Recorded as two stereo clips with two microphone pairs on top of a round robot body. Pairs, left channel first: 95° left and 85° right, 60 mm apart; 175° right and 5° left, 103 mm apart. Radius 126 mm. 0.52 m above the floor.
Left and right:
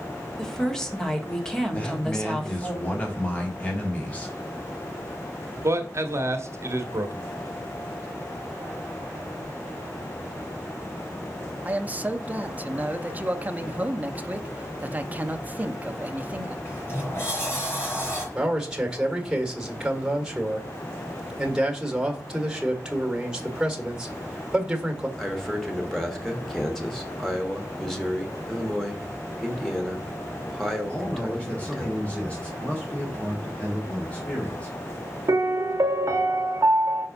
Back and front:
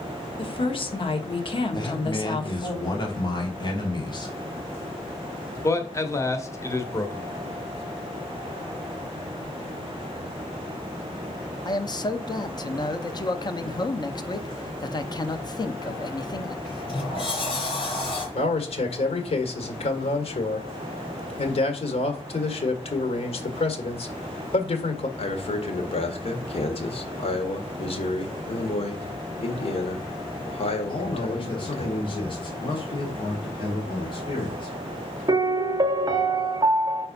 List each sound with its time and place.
0.4 s a woman speaking: 170° left, 1.7 m
1.7 s a man speaking: 150° left, 2 m
5.6 s a man speaking: 115° right, 1.4 m
11.7 s a man speaking: 145° right, 0.9 m
16.6 s a sliding door: 145° left, 3.5 m
18.4 s a man speaking: 165° right, 1.8 m
25.2 s a man speaking: 175° left, 1.9 m
30.9 s a man speaking: 155° left, 1.9 m
35.3 s a piano: 55° right, 0.5 m